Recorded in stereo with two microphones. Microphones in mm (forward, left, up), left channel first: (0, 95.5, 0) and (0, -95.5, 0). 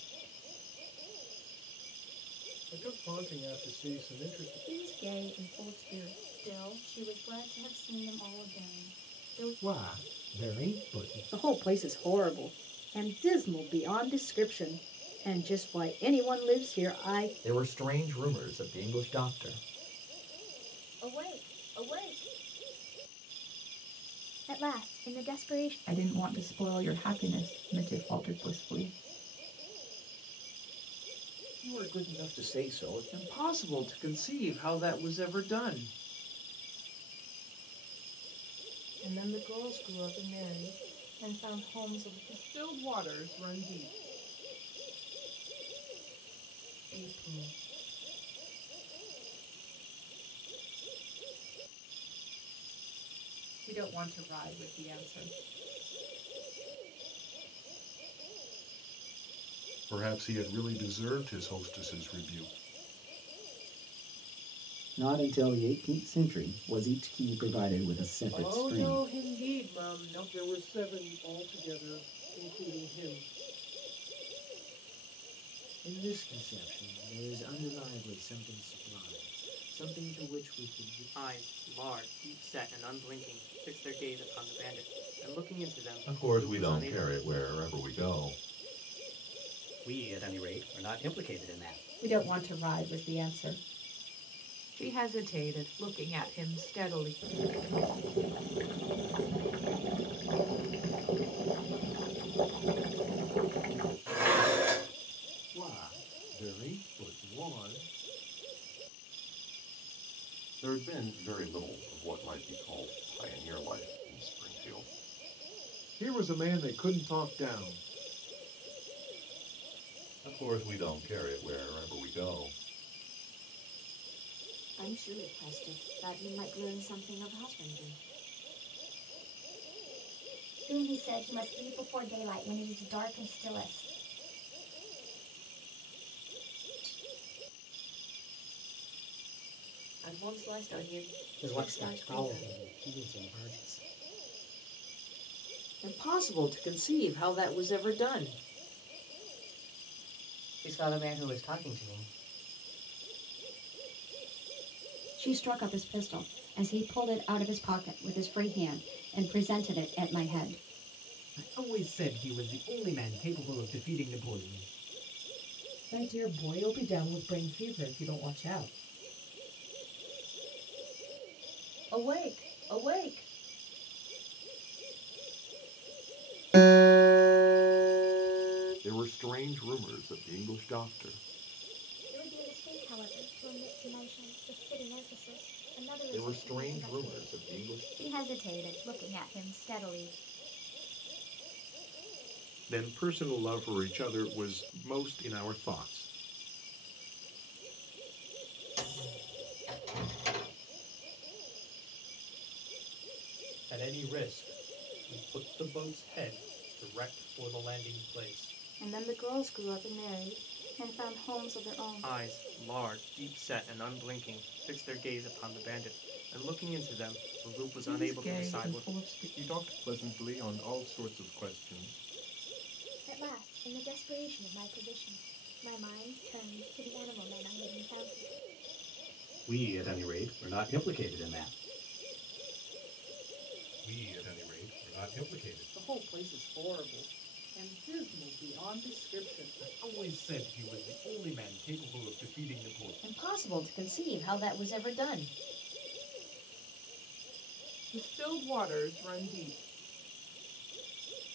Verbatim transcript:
I took Ponting out to see some interesting... He was gay and full of spirit. Still, she was glad to have seen them all again. Was... Why, there ain't but... The whole place is horrible and dismal beyond description. And just why anyone lives here, I... There were strange rumors of the English doctor. Awake! Awake! At last, in the desperation... I didn't want to spoil your happiness, Matif faltered blissfully. You are good enough to say so. It's impossible to conceive how that was ever done. And then the girls grew up and married, and found homes of the still waters run deep. April. We don't want to ride with the answer. Perhaps he had really deserved his hostess's rebuke. Not until the eighteenth century was each key provided with a separate oh, string. Oh, no, indeed, Mum. No, there were seven altogether, including him. In this conception, there is undeniably something sublime, something to which we could... Eyes, large, deep-set, and unblinking, fix their gaze upon the bandit, and looking into them... Of course, we don't carry it wherever we go. We, at any rate, are not implicated in that. We don't want to ride, was the answer. She hesitated, looking at him steadily. Why, there ain't but one. There had been very little of what might be called pioneer life in Springfield. Here was a man they couldn't talk down. Of course, we don't carry it wherever we go. I'm sure requested that he might learn something of husbandry. Soon he said he must leave before daylight when it is dark and stillest. And one sliced onion. His left side foul in the peas and barges. Impossible to conceive how that was ever done. She saw the man who was talking to me. She struck up his pistol as he pulled it out of his pocket with his free hand and presented it at my head. I always said he was the only man capable of defeating Napoleon. My dear boy, you'll be down with brain fever if you don't watch out. Awake! Awake! There were strange rumors of the English doctor. It would be a mistake, however, to omit to mention, with fitting emphasis, another result. There were strange rumors of the English... She hesitated, looking at him steadily. Then personal love for each other was most in our thoughts. At any risk, we put the boat's head direct for the landing place. And then the girls grew up and married, and found homes of their own. Eyes, large, deep-set, and unblinking, fixed their gaze upon the bandit, and looking into them, Leloup was unable to decide what... He talked pleasantly on all sorts of questions. At last, in the desperation of my position, my mind turned to the animal men I had encountered. We, at any rate, were not implicated in that. We, at any rate, were not implicated. The whole place is horrible and dismal beyond description. I always said he was the only man capable of defeating Napoleon. Impossible to conceive how that was ever done. The stilled waters run deep.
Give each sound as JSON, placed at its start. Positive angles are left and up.
{"t": 2.7, "sound": "a man speaking", "side_deg": -5, "distance_m": 1.4}
{"t": 4.7, "sound": "a woman speaking", "side_deg": -35, "distance_m": 1.0}
{"t": 6.3, "sound": "a woman speaking", "side_deg": 30, "distance_m": 1.1}
{"t": 9.6, "sound": "a man speaking", "side_deg": -10, "distance_m": 1.6}
{"t": 11.3, "sound": "a woman speaking", "side_deg": 5, "distance_m": 0.8}
{"t": 17.4, "sound": "a man speaking", "side_deg": -15, "distance_m": 1.3}
{"t": 21.0, "sound": "a woman speaking", "side_deg": 25, "distance_m": 1.6}
{"t": 24.5, "sound": "a woman speaking", "side_deg": 5, "distance_m": 0.8}
{"t": 25.9, "sound": "a woman speaking", "side_deg": 35, "distance_m": 2.0}
{"t": 31.6, "sound": "a man speaking", "side_deg": -45, "distance_m": 1.1}
{"t": 33.1, "sound": "a woman speaking", "side_deg": 5, "distance_m": 1.0}
{"t": 39.0, "sound": "a woman speaking", "side_deg": -45, "distance_m": 1.2}
{"t": 42.3, "sound": "a woman speaking", "side_deg": -30, "distance_m": 1.1}
{"t": 46.9, "sound": "a woman speaking", "side_deg": -25, "distance_m": 1.6}
{"t": 53.7, "sound": "a woman speaking", "side_deg": -55, "distance_m": 1.4}
{"t": 59.9, "sound": "a man speaking", "side_deg": 0, "distance_m": 1.1}
{"t": 65.0, "sound": "a man speaking", "side_deg": -15, "distance_m": 0.8}
{"t": 68.3, "sound": "a woman speaking", "side_deg": 45, "distance_m": 1.8}
{"t": 70.3, "sound": "a woman speaking", "side_deg": 25, "distance_m": 0.9}
{"t": 75.8, "sound": "a man speaking", "side_deg": 0, "distance_m": 0.8}
{"t": 81.2, "sound": "a man speaking", "side_deg": -5, "distance_m": 0.8}
{"t": 86.1, "sound": "a man speaking", "side_deg": 30, "distance_m": 1.4}
{"t": 89.8, "sound": "a man speaking", "side_deg": 5, "distance_m": 1.1}
{"t": 92.0, "sound": "a woman speaking", "side_deg": 40, "distance_m": 1.0}
{"t": 94.8, "sound": "a woman speaking", "side_deg": 5, "distance_m": 1.2}
{"t": 97.2, "sound": "boiling", "side_deg": -55, "distance_m": 1.0}
{"t": 104.1, "sound": "dishes clattering", "side_deg": -10, "distance_m": 0.9}
{"t": 105.5, "sound": "a man speaking", "side_deg": 15, "distance_m": 0.9}
{"t": 110.6, "sound": "a man speaking", "side_deg": 25, "distance_m": 1.6}
{"t": 116.0, "sound": "a man speaking", "side_deg": -20, "distance_m": 0.9}
{"t": 120.2, "sound": "a man speaking", "side_deg": 45, "distance_m": 1.7}
{"t": 124.8, "sound": "a woman speaking", "side_deg": 15, "distance_m": 1.2}
{"t": 130.7, "sound": "a woman speaking", "side_deg": -45, "distance_m": 1.7}
{"t": 136.8, "sound": "tapping", "side_deg": -30, "distance_m": 1.3}
{"t": 140.0, "sound": "a woman speaking", "side_deg": 40, "distance_m": 1.9}
{"t": 141.4, "sound": "a man speaking", "side_deg": 15, "distance_m": 0.9}
{"t": 145.8, "sound": "a woman speaking", "side_deg": 25, "distance_m": 0.9}
{"t": 150.6, "sound": "a man speaking", "side_deg": 20, "distance_m": 1.8}
{"t": 155.2, "sound": "a woman speaking", "side_deg": -30, "distance_m": 1.1}
{"t": 161.4, "sound": "a man speaking", "side_deg": 45, "distance_m": 2.0}
{"t": 165.9, "sound": "a woman speaking", "side_deg": 45, "distance_m": 2.0}
{"t": 171.9, "sound": "a woman speaking", "side_deg": -25, "distance_m": 1.4}
{"t": 176.5, "sound": "a guitar", "side_deg": -60, "distance_m": 0.8}
{"t": 178.8, "sound": "a man speaking", "side_deg": 10, "distance_m": 0.8}
{"t": 182.1, "sound": "a woman speaking", "side_deg": 30, "distance_m": 2.0}
{"t": 186.1, "sound": "a man speaking", "side_deg": -30, "distance_m": 1.1}
{"t": 188.0, "sound": "a woman speaking", "side_deg": 10, "distance_m": 1.0}
{"t": 192.7, "sound": "a man speaking", "side_deg": -5, "distance_m": 0.8}
{"t": 198.8, "sound": "a microwave", "side_deg": -35, "distance_m": 1.4}
{"t": 203.7, "sound": "a man speaking", "side_deg": -25, "distance_m": 1.5}
{"t": 208.8, "sound": "a woman speaking", "side_deg": 15, "distance_m": 0.8}
{"t": 212.0, "sound": "a man speaking", "side_deg": 0, "distance_m": 0.7}
{"t": 217.9, "sound": "a woman speaking", "side_deg": 30, "distance_m": 1.9}
{"t": 219.4, "sound": "a man speaking", "side_deg": 0, "distance_m": 0.9}
{"t": 223.1, "sound": "a woman speaking", "side_deg": -30, "distance_m": 1.1}
{"t": 229.5, "sound": "a man speaking", "side_deg": 10, "distance_m": 1.6}
{"t": 233.8, "sound": "a man speaking", "side_deg": 55, "distance_m": 1.7}
{"t": 235.8, "sound": "a woman speaking", "side_deg": -10, "distance_m": 1.4}
{"t": 239.6, "sound": "a man speaking", "side_deg": 0, "distance_m": 1.6}
{"t": 243.0, "sound": "a woman speaking", "side_deg": 25, "distance_m": 0.9}
{"t": 247.9, "sound": "a woman speaking", "side_deg": 5, "distance_m": 1.1}